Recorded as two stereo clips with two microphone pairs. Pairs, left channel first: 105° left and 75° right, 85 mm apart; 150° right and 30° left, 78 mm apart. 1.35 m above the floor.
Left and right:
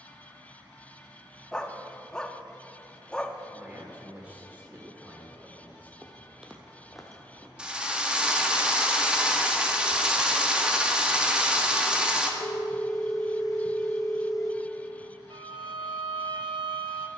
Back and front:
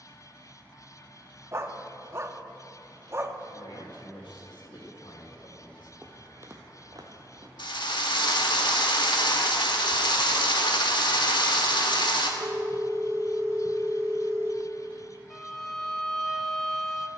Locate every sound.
1.5 s a dog barking: 35° left, 0.9 m
3.5 s a man speaking: 145° right, 4 m
6.0 s footsteps: 15° right, 1.4 m; by 7.5 s 15° left, 2.5 m
7.6 s a drill: 155° right, 1.6 m
12.4 s a phone ringing: 75° left, 0.7 m
15.3 s a violin: 65° right, 1.3 m